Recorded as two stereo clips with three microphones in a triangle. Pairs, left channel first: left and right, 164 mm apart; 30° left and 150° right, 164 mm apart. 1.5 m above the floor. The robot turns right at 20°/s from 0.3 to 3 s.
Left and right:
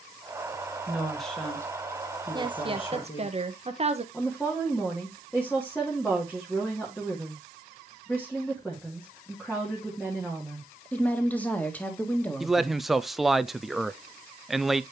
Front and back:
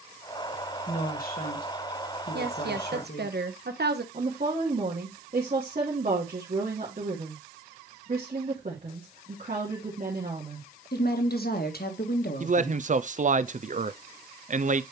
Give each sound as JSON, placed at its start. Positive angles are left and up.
{"t": 0.9, "sound": "a woman speaking", "azimuth_deg": -5, "distance_m": 1.8}
{"t": 2.3, "sound": "a woman speaking", "azimuth_deg": -155, "distance_m": 1.2}
{"t": 4.1, "sound": "a woman speaking", "azimuth_deg": 170, "distance_m": 2.5}
{"t": 10.9, "sound": "a woman speaking", "azimuth_deg": 10, "distance_m": 1.6}
{"t": 12.4, "sound": "a man speaking", "azimuth_deg": 180, "distance_m": 0.5}